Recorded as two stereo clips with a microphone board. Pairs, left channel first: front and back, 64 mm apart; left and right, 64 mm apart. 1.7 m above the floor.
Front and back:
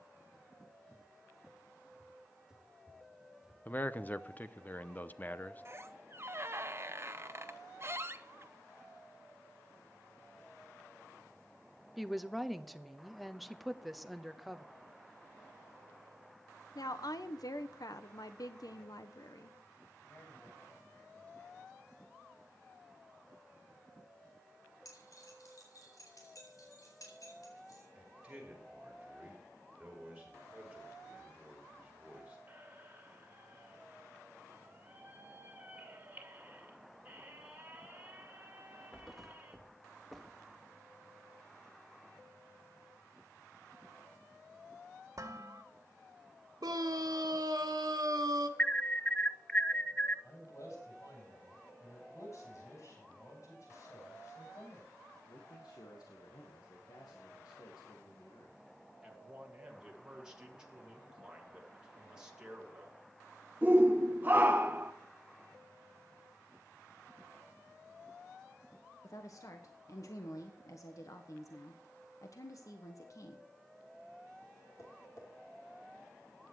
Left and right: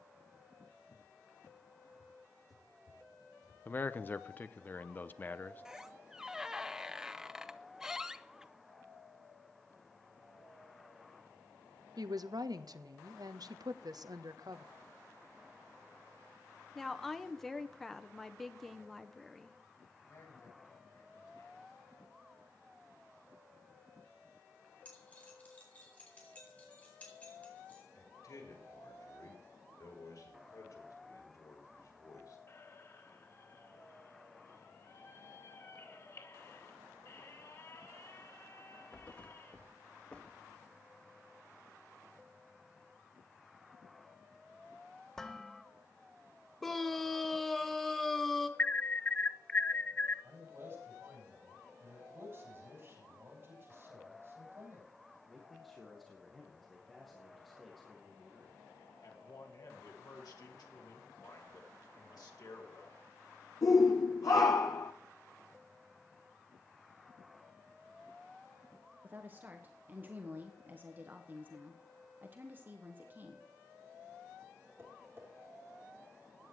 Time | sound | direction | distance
0.9 | a cupboard door | 100° left | 1.1 m
3.6 | a man speaking | 50° left | 0.7 m
5.7 | a squeak | 170° right | 0.8 m
12.0 | a woman speaking | 90° right | 0.8 m
16.8 | a woman speaking | 5° left | 1.0 m
20.0 | a man speaking | 65° left | 7 m
24.9 | keys jangling | 25° left | 4.5 m
27.9 | a man speaking | 105° left | 5.5 m
32.5 | a squeak | 120° left | 2.5 m
38.9 | a thud | 85° left | 1.0 m
45.2 | dishes clattering | 170° left | 1.7 m
46.6 | a scream | 175° left | 1.4 m
48.6 | an alarm | 55° left | 0.5 m
50.2 | a man speaking | 35° right | 9.5 m
55.3 | a man speaking | straight ahead | 2 m
59.0 | a man speaking | 100° left | 2.5 m
63.6 | a shout | 120° left | 0.7 m
69.0 | a woman speaking | 30° right | 1.3 m
74.8 | tapping | 35° right | 3.5 m